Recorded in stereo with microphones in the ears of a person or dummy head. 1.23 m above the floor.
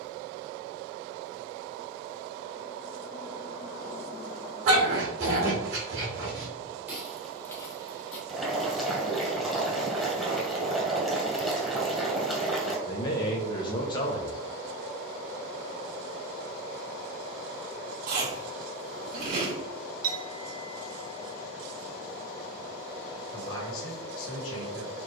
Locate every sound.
4.7 s a dog barking: 65° right (ahead or behind), 1.8 m
6.9 s footsteps: 15° right (ahead or behind), 1.7 m; by 8.2 s 45° left (ahead or behind), 1.7 m
8.3 s boiling: 5° right (ahead or behind), 1.5 m
12.9 s a man speaking: 25° left (ahead or behind), 0.6 m
18.1 s chewing: 55° right (ahead or behind), 1.7 m
20.0 s a clink: 55° right (ahead or behind), 1.2 m
23.3 s a man speaking: 80° left, 1.6 m